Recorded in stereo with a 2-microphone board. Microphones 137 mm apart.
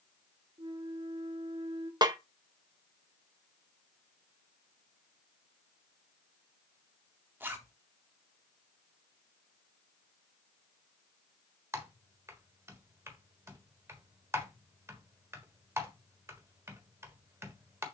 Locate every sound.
0.6 s a flute: 45° right (ahead or behind), 1.1 m
2.0 s a snare drum: 30° right (ahead or behind), 0.8 m
7.4 s a zipper: 15° right (ahead or behind), 1.1 m
11.7 s typing on a keyboard: 20° right (ahead or behind), 1.3 m